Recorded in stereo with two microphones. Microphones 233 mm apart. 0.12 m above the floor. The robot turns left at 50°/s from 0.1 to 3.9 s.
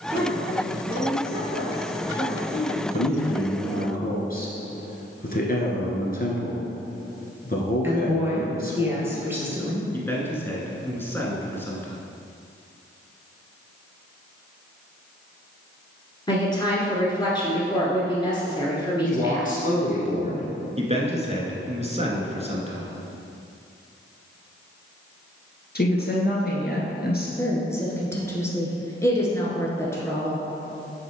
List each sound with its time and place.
0.1 s a woman speaking: straight behind, 1.5 m; by 3.9 s 10° right, 1.5 m
2.9 s a man speaking: 125° left, 1.6 m; by 8.8 s 80° left, 1.6 m
7.8 s a woman speaking: 10° right (ahead or behind), 1.9 m
9.9 s a man speaking: 10° left (ahead or behind), 1.3 m
16.3 s a woman speaking: 20° left (ahead or behind), 2.0 m
19.0 s a man speaking: 35° left (ahead or behind), 1.7 m
20.8 s a man speaking: 30° right (ahead or behind), 1.3 m
25.8 s a woman speaking: 45° left (ahead or behind), 1.8 m
27.4 s a woman speaking: 10° left (ahead or behind), 1.4 m